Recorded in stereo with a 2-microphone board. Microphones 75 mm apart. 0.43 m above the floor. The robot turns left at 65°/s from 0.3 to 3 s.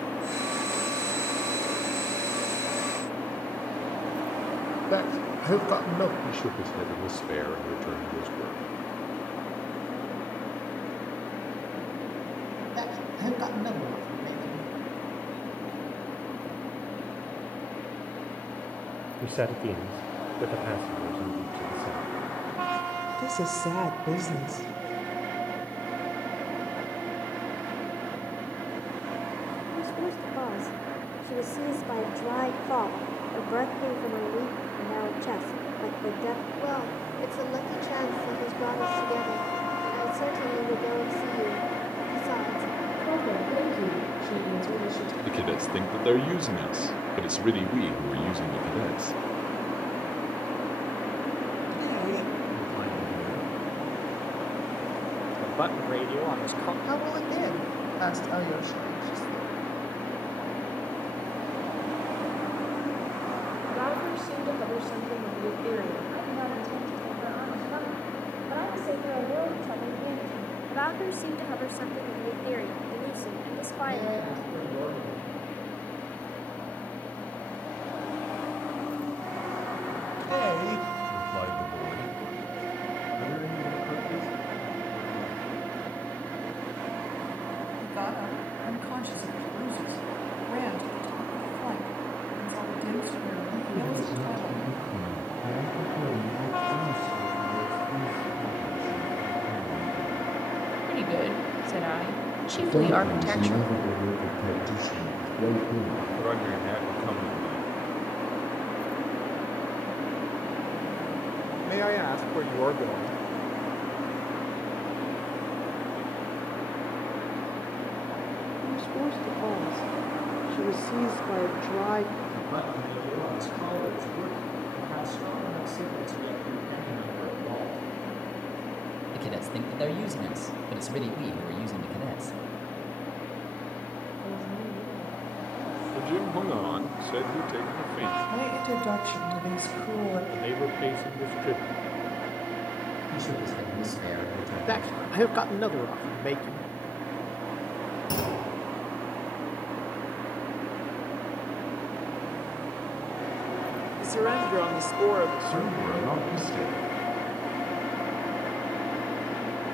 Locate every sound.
4.9 s a man speaking: 40° left (ahead or behind), 1.8 m
6.2 s a man speaking: 10° left (ahead or behind), 1.4 m
12.8 s a man speaking: 60° right (ahead or behind), 4 m
19.2 s a man speaking: 20° right (ahead or behind), 1.1 m
23.2 s a woman speaking: 5° left (ahead or behind), 1.3 m
29.7 s a woman speaking: 35° left (ahead or behind), 1.3 m
36.6 s a woman speaking: 45° left (ahead or behind), 1.4 m
43.0 s a woman speaking: 60° left (ahead or behind), 8.5 m
45.2 s a man speaking: 15° right (ahead or behind), 0.8 m
51.7 s a man speaking: 45° left (ahead or behind), 4.5 m
55.4 s a man speaking: 25° left (ahead or behind), 0.9 m
56.8 s a woman speaking: 55° left (ahead or behind), 2 m
63.7 s a woman speaking: 10° right (ahead or behind), 2 m
66.1 s a woman speaking: 45° right (ahead or behind), 3 m
70.7 s a woman speaking: 25° left (ahead or behind), 1.1 m
73.8 s a man speaking: 65° right (ahead or behind), 9 m
80.2 s a man speaking: 45° left (ahead or behind), 2.5 m
83.2 s a man speaking: 40° left (ahead or behind), 3.5 m
87.8 s a woman speaking: 25° right (ahead or behind), 3.5 m
93.5 s a man speaking: 70° right (ahead or behind), 4.5 m
95.4 s a man speaking: 35° right (ahead or behind), 2.5 m
100.9 s a woman speaking: centre (ahead or behind), 2.0 m
102.6 s a man speaking: 55° left (ahead or behind), 8 m
106.2 s a man speaking: 5° right (ahead or behind), 2.5 m
111.7 s a man speaking: 35° left (ahead or behind), 1.0 m
118.6 s a woman speaking: 15° left (ahead or behind), 1.2 m
122.3 s a man speaking: 55° right (ahead or behind), 5.5 m
129.1 s a man speaking: centre (ahead or behind), 1.8 m
134.2 s a woman speaking: 55° left (ahead or behind), 1.6 m
135.9 s a man speaking: 20° right (ahead or behind), 0.8 m
138.3 s a woman speaking: 20° left (ahead or behind), 3 m
140.3 s a man speaking: 25° left (ahead or behind), 1.2 m
143.1 s a man speaking: 55° right (ahead or behind), 5 m
144.7 s a man speaking: 20° left (ahead or behind), 0.8 m
148.1 s a clunk: 70° left (ahead or behind), 4.5 m
154.0 s a woman speaking: 35° right (ahead or behind), 1.0 m
155.4 s a man speaking: 15° right (ahead or behind), 3.5 m